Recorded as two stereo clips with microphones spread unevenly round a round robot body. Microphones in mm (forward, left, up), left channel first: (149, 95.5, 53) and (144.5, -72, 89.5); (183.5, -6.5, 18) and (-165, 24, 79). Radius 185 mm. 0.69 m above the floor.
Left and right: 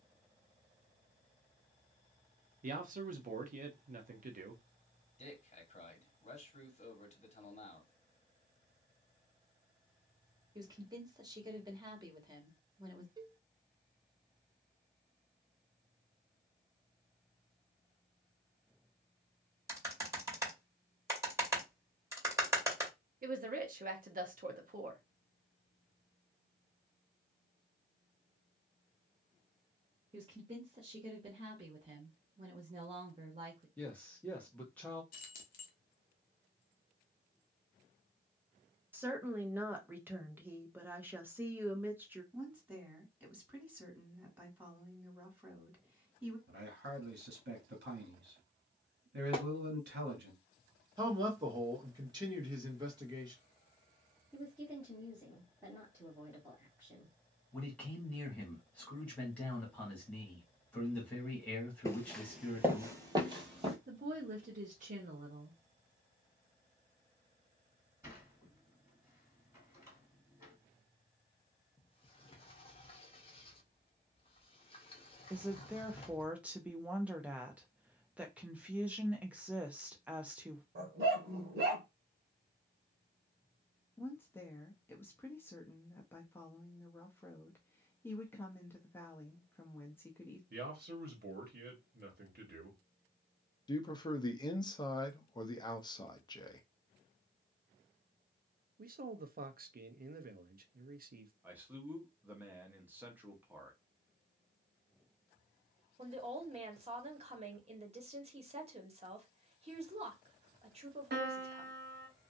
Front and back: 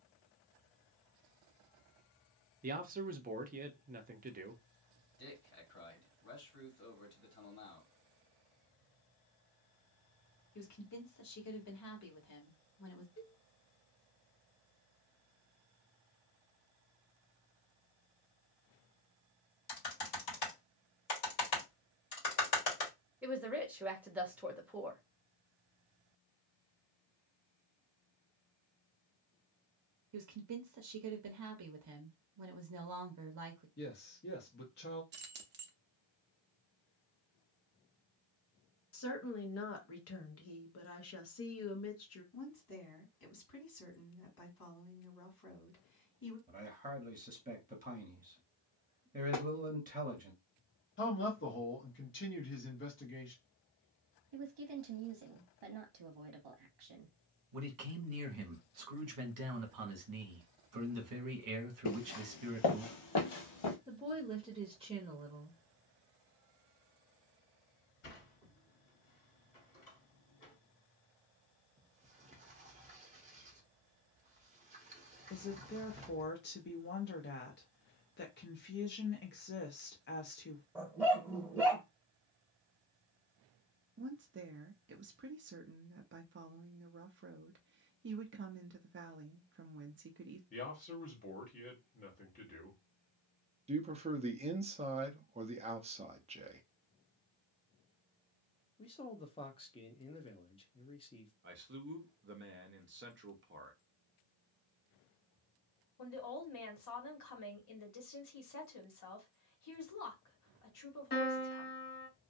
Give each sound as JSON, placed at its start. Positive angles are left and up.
{"t": 2.6, "sound": "a man speaking", "azimuth_deg": -115, "distance_m": 0.5}
{"t": 5.2, "sound": "a man speaking", "azimuth_deg": 50, "distance_m": 1.7}
{"t": 10.6, "sound": "a woman speaking", "azimuth_deg": -20, "distance_m": 1.6}
{"t": 13.2, "sound": "a cowbell", "azimuth_deg": -15, "distance_m": 0.8}
{"t": 19.7, "sound": "typing on a keyboard", "azimuth_deg": -15, "distance_m": 1.7}
{"t": 23.2, "sound": "a woman speaking", "azimuth_deg": -90, "distance_m": 1.0}
{"t": 30.1, "sound": "a woman speaking", "azimuth_deg": -155, "distance_m": 0.7}
{"t": 33.8, "sound": "a man speaking", "azimuth_deg": 25, "distance_m": 0.9}
{"t": 35.1, "sound": "keys jangling", "azimuth_deg": 110, "distance_m": 0.6}
{"t": 38.9, "sound": "a woman speaking", "azimuth_deg": -5, "distance_m": 1.0}
{"t": 42.3, "sound": "a woman speaking", "azimuth_deg": -10, "distance_m": 1.9}
{"t": 46.5, "sound": "a man speaking", "azimuth_deg": -100, "distance_m": 1.5}
{"t": 49.3, "sound": "tapping", "azimuth_deg": 30, "distance_m": 1.2}
{"t": 51.0, "sound": "a man speaking", "azimuth_deg": -20, "distance_m": 1.3}
{"t": 54.3, "sound": "a woman speaking", "azimuth_deg": 180, "distance_m": 0.8}
{"t": 57.5, "sound": "a man speaking", "azimuth_deg": 155, "distance_m": 1.3}
{"t": 61.9, "sound": "footsteps", "azimuth_deg": 10, "distance_m": 0.7}
{"t": 63.9, "sound": "a woman speaking", "azimuth_deg": -105, "distance_m": 0.9}
{"t": 68.0, "sound": "a sliding door", "azimuth_deg": -15, "distance_m": 2.0}
{"t": 71.8, "sound": "a sliding door", "azimuth_deg": 100, "distance_m": 0.8}
{"t": 75.3, "sound": "a woman speaking", "azimuth_deg": 5, "distance_m": 0.7}
{"t": 80.8, "sound": "a dog barking", "azimuth_deg": -105, "distance_m": 0.7}
{"t": 84.0, "sound": "a woman speaking", "azimuth_deg": 125, "distance_m": 0.5}
{"t": 90.5, "sound": "a man speaking", "azimuth_deg": -65, "distance_m": 1.3}
{"t": 93.7, "sound": "a man speaking", "azimuth_deg": 100, "distance_m": 0.6}
{"t": 98.8, "sound": "a man speaking", "azimuth_deg": -65, "distance_m": 0.7}
{"t": 101.4, "sound": "a man speaking", "azimuth_deg": 175, "distance_m": 0.7}
{"t": 106.0, "sound": "a woman speaking", "azimuth_deg": -35, "distance_m": 1.3}
{"t": 111.1, "sound": "a piano", "azimuth_deg": -65, "distance_m": 1.2}